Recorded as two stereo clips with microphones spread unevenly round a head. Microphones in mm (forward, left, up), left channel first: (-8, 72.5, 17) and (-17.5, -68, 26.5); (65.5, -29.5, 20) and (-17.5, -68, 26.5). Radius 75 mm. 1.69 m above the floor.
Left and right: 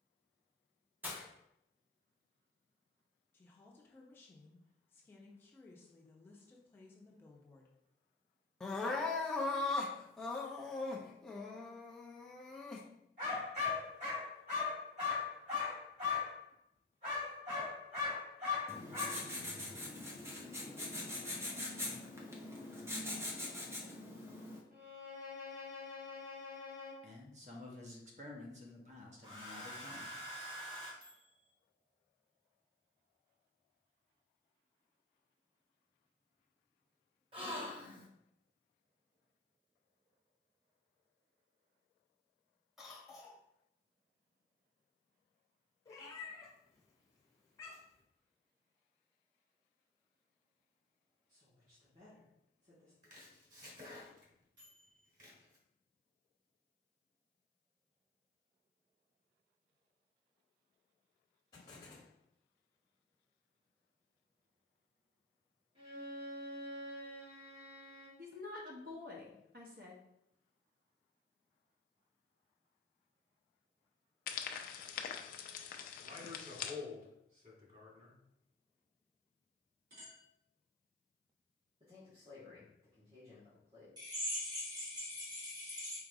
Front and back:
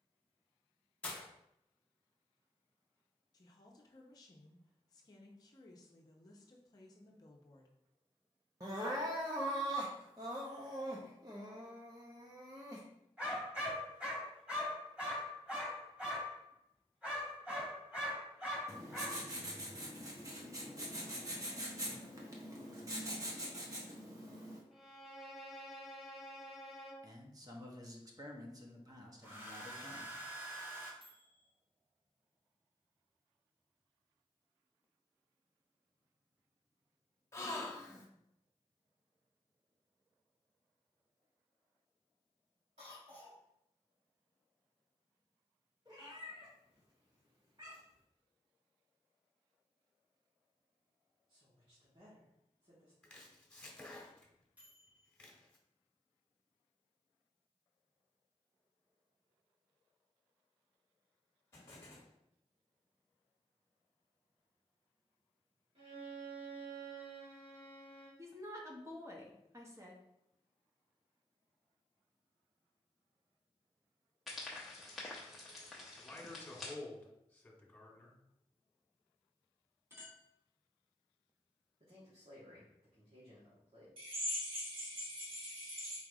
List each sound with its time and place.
1.0 s breaking glass: 45° right, 0.8 m
3.3 s a woman speaking: 15° left, 0.7 m
8.6 s crying: 175° left, 0.6 m
13.2 s a dog barking: 85° right, 2 m
18.7 s writing: 150° right, 0.7 m
24.7 s a violin: 70° right, 1.0 m
27.0 s a man speaking: 120° right, 0.9 m
29.2 s a hair dryer: 120° right, 1.7 m
31.0 s a microwave: 145° right, 0.7 m
37.3 s a gasp: 35° right, 0.9 m
42.8 s a cough: 175° left, 2.5 m
45.9 s a cat meowing: 155° left, 1.4 m
51.3 s a woman speaking: 135° right, 1.6 m
53.0 s chopping: 55° right, 1.3 m
54.6 s a microwave: 80° right, 2.5 m
61.5 s an explosion: 55° left, 1.4 m
65.8 s a violin: 145° right, 2.5 m
68.2 s a woman speaking: 105° right, 0.9 m
74.3 s frying: 115° left, 0.5 m
75.9 s a man speaking: 50° right, 1.6 m
79.9 s a clink: 95° right, 2.5 m
81.8 s a man speaking: 145° right, 1.4 m
84.0 s a drill: 150° right, 1.4 m